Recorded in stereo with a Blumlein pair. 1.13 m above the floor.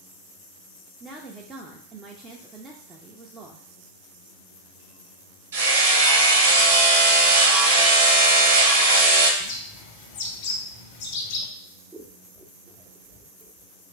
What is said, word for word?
Now they had gone, and my chance of a nest study was lost.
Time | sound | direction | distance
1.0 | a woman speaking | 10° right | 0.5 m
5.5 | hammering | 65° right | 0.9 m
9.4 | a bird | 50° left | 0.7 m
11.9 | scissors | 10° right | 0.5 m